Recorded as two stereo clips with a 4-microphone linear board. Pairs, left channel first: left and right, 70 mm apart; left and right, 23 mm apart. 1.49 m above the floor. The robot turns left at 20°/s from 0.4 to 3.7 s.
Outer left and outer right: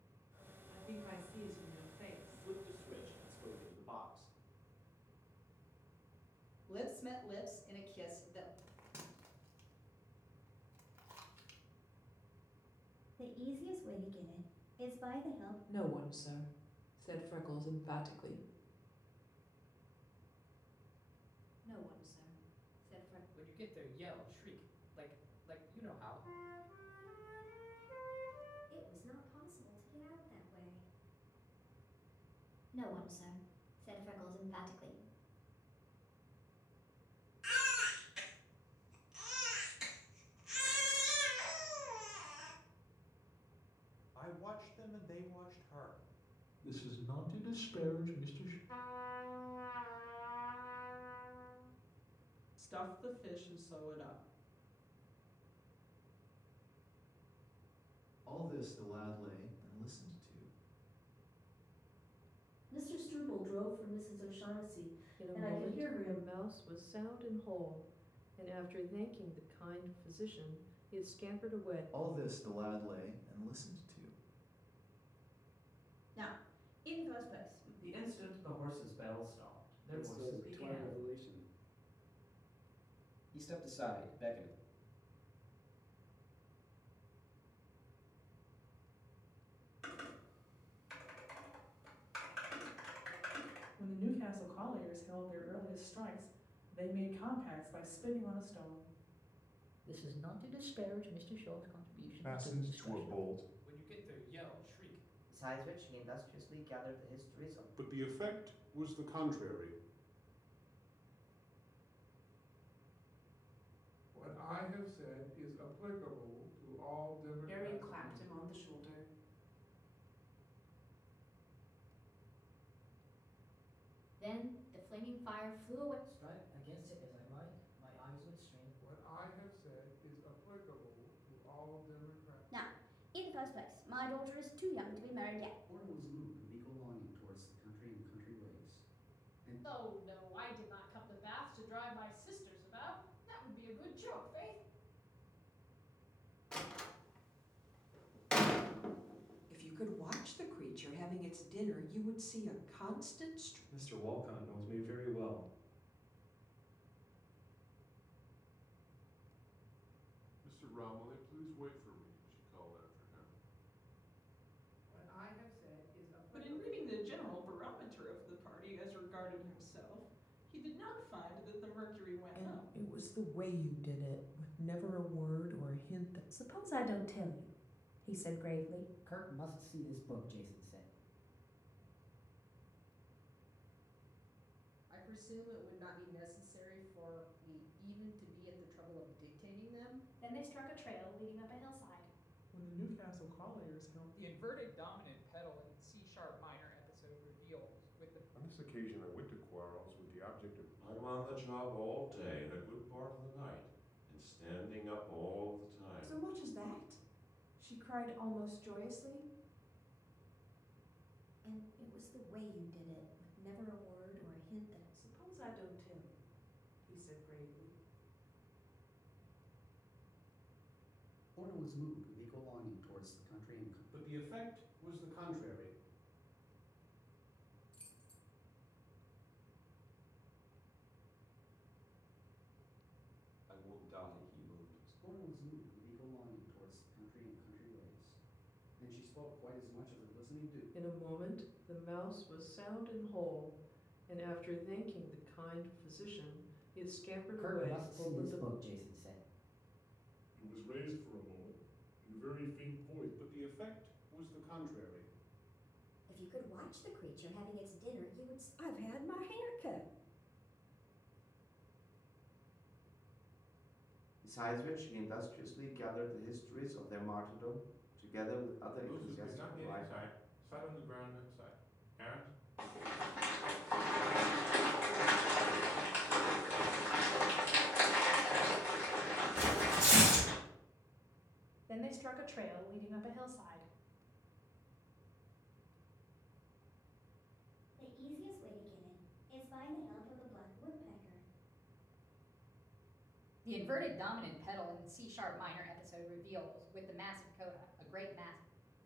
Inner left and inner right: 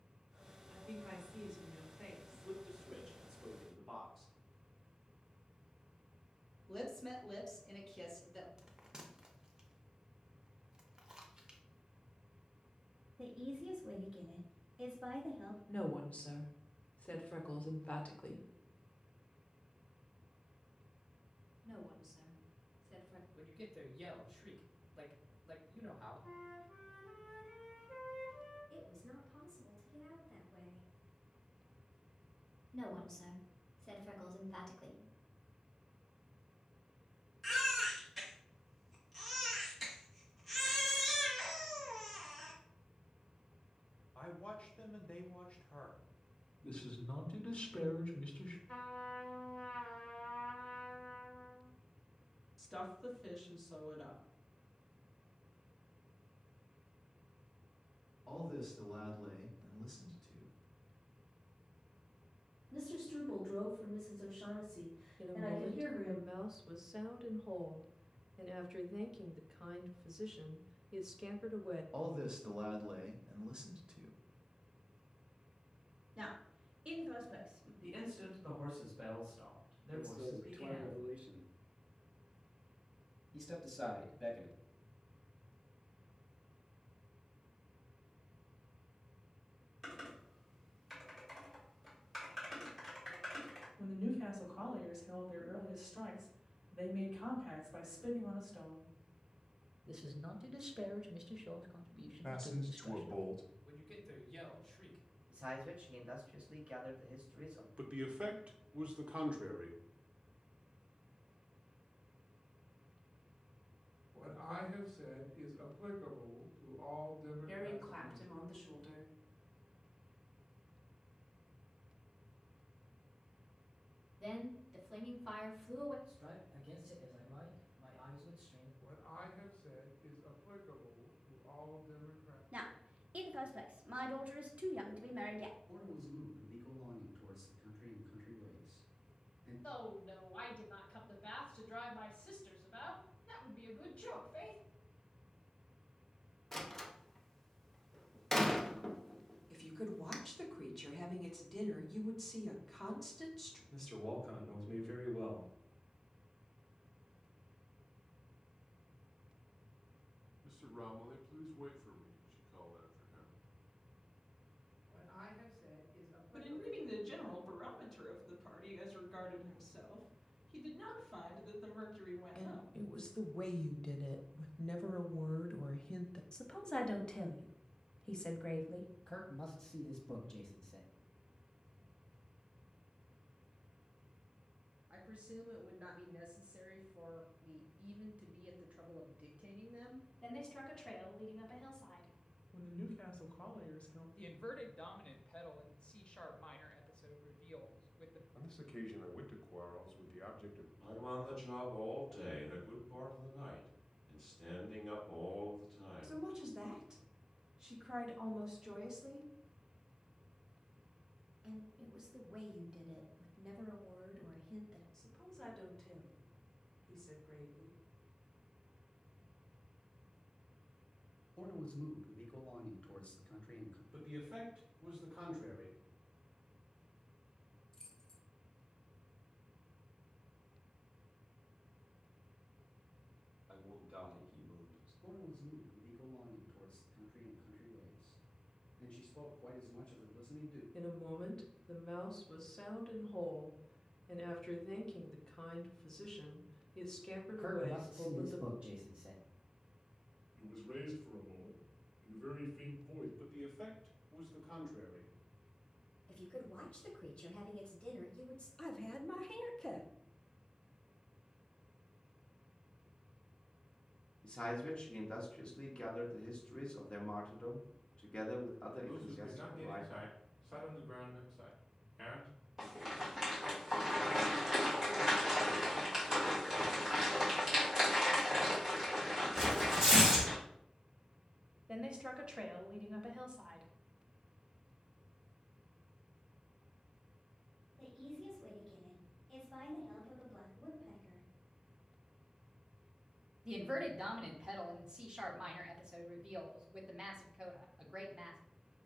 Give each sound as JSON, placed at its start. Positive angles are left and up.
{"t": 0.7, "sound": "a woman speaking", "azimuth_deg": -115, "distance_m": 1.8}
{"t": 2.3, "sound": "a man speaking", "side_deg": -45, "distance_m": 1.5}
{"t": 6.7, "sound": "a woman speaking", "side_deg": 15, "distance_m": 1.9}
{"t": 8.6, "sound": "a bell", "side_deg": -35, "distance_m": 0.6}
{"t": 13.2, "sound": "a woman speaking", "side_deg": -30, "distance_m": 0.7}
{"t": 15.7, "sound": "a woman speaking", "side_deg": 80, "distance_m": 0.7}
{"t": 21.6, "sound": "a woman speaking", "side_deg": -20, "distance_m": 1.5}
{"t": 23.4, "sound": "a man speaking", "side_deg": -15, "distance_m": 1.2}
{"t": 26.2, "sound": "a flute", "side_deg": -45, "distance_m": 1.3}
{"t": 28.7, "sound": "a woman speaking", "side_deg": -5, "distance_m": 1.9}
{"t": 32.7, "sound": "a woman speaking", "side_deg": 15, "distance_m": 1.3}
{"t": 37.4, "sound": "a baby crying", "side_deg": -5, "distance_m": 1.0}
{"t": 44.1, "sound": "a man speaking", "side_deg": 55, "distance_m": 0.7}
{"t": 46.6, "sound": "a man speaking", "side_deg": 60, "distance_m": 0.7}
{"t": 48.7, "sound": "a trumpet", "side_deg": 65, "distance_m": 0.8}
{"t": 52.6, "sound": "a woman speaking", "side_deg": -5, "distance_m": 1.1}
{"t": 58.3, "sound": "a man speaking", "side_deg": -5, "distance_m": 2.0}
{"t": 62.7, "sound": "a woman speaking", "side_deg": 0, "distance_m": 1.4}
{"t": 65.2, "sound": "a woman speaking", "side_deg": -20, "distance_m": 0.5}
{"t": 71.9, "sound": "a man speaking", "side_deg": -35, "distance_m": 0.6}
{"t": 76.2, "sound": "a woman speaking", "side_deg": -60, "distance_m": 0.8}
{"t": 77.8, "sound": "a man speaking", "side_deg": -55, "distance_m": 1.0}
{"t": 79.9, "sound": "a man speaking", "side_deg": -65, "distance_m": 0.6}
{"t": 83.3, "sound": "a man speaking", "side_deg": 5, "distance_m": 0.6}
{"t": 89.8, "sound": "typing on a keyboard", "side_deg": -5, "distance_m": 1.7}
{"t": 93.8, "sound": "a woman speaking", "side_deg": -25, "distance_m": 2.0}
{"t": 99.9, "sound": "a man speaking", "side_deg": -25, "distance_m": 0.6}
{"t": 102.2, "sound": "a man speaking", "side_deg": 20, "distance_m": 0.6}
{"t": 103.7, "sound": "a man speaking", "side_deg": 10, "distance_m": 1.2}
{"t": 105.3, "sound": "a man speaking", "side_deg": -70, "distance_m": 0.9}
{"t": 107.8, "sound": "a man speaking", "side_deg": -60, "distance_m": 0.6}
{"t": 114.1, "sound": "a man speaking", "side_deg": -15, "distance_m": 1.3}
{"t": 117.5, "sound": "a woman speaking", "side_deg": -5, "distance_m": 2.0}
{"t": 124.2, "sound": "a woman speaking", "side_deg": -10, "distance_m": 1.3}
{"t": 126.0, "sound": "a man speaking", "side_deg": -45, "distance_m": 0.7}
{"t": 128.8, "sound": "a man speaking", "side_deg": 75, "distance_m": 0.8}
{"t": 132.5, "sound": "a woman speaking", "side_deg": -75, "distance_m": 0.6}
{"t": 135.7, "sound": "a man speaking", "side_deg": -20, "distance_m": 2.0}
{"t": 139.6, "sound": "a woman speaking", "side_deg": 75, "distance_m": 0.9}
{"t": 146.5, "sound": "a door slam", "side_deg": 10, "distance_m": 0.5}
{"t": 149.5, "sound": "a woman speaking", "side_deg": 5, "distance_m": 1.1}
{"t": 153.7, "sound": "a man speaking", "side_deg": 10, "distance_m": 1.2}
{"t": 160.4, "sound": "a man speaking", "side_deg": -15, "distance_m": 1.1}
{"t": 164.9, "sound": "a man speaking", "side_deg": -5, "distance_m": 2.0}
{"t": 166.3, "sound": "a woman speaking", "side_deg": -5, "distance_m": 1.4}
{"t": 172.3, "sound": "a woman speaking", "side_deg": 30, "distance_m": 0.5}
{"t": 176.3, "sound": "a woman speaking", "side_deg": 40, "distance_m": 0.6}
{"t": 179.1, "sound": "a man speaking", "side_deg": 35, "distance_m": 0.6}
{"t": 184.9, "sound": "a woman speaking", "side_deg": -75, "distance_m": 0.5}
{"t": 190.2, "sound": "a woman speaking", "side_deg": 25, "distance_m": 1.4}
{"t": 192.5, "sound": "a woman speaking", "side_deg": 60, "distance_m": 0.6}
{"t": 194.2, "sound": "a woman speaking", "side_deg": 55, "distance_m": 0.6}
{"t": 198.3, "sound": "a man speaking", "side_deg": 30, "distance_m": 0.5}
{"t": 200.8, "sound": "a man speaking", "side_deg": -5, "distance_m": 1.7}
{"t": 206.0, "sound": "a woman speaking", "side_deg": -35, "distance_m": 1.1}
{"t": 211.4, "sound": "a woman speaking", "side_deg": -35, "distance_m": 0.9}
{"t": 214.9, "sound": "a woman speaking", "side_deg": 20, "distance_m": 1.1}
{"t": 221.4, "sound": "a man speaking", "side_deg": 60, "distance_m": 0.7}
{"t": 223.9, "sound": "a man speaking", "side_deg": -45, "distance_m": 1.0}
{"t": 227.7, "sound": "keys jangling", "side_deg": 20, "distance_m": 0.8}
{"t": 233.5, "sound": "a man speaking", "side_deg": -65, "distance_m": 1.0}
{"t": 235.0, "sound": "a man speaking", "side_deg": 50, "distance_m": 0.7}
{"t": 240.7, "sound": "a woman speaking", "side_deg": 20, "distance_m": 0.8}
{"t": 247.4, "sound": "a man speaking", "side_deg": -55, "distance_m": 0.8}
{"t": 250.4, "sound": "a man speaking", "side_deg": 5, "distance_m": 1.9}
{"t": 253.2, "sound": "a man speaking", "side_deg": -10, "distance_m": 2.0}
{"t": 256.1, "sound": "a woman speaking", "side_deg": 45, "distance_m": 0.7}
{"t": 258.6, "sound": "a woman speaking", "side_deg": 25, "distance_m": 0.6}
{"t": 264.2, "sound": "a man speaking", "side_deg": 45, "distance_m": 0.6}
{"t": 268.9, "sound": "a man speaking", "side_deg": -20, "distance_m": 1.0}
{"t": 272.6, "sound": "a rattle", "side_deg": -25, "distance_m": 1.5}
{"t": 279.4, "sound": "tearing paper", "side_deg": -20, "distance_m": 1.9}
{"t": 281.7, "sound": "a woman speaking", "side_deg": -45, "distance_m": 0.7}
{"t": 287.8, "sound": "a woman speaking", "side_deg": 15, "distance_m": 1.4}
{"t": 293.4, "sound": "a woman speaking", "side_deg": -40, "distance_m": 0.9}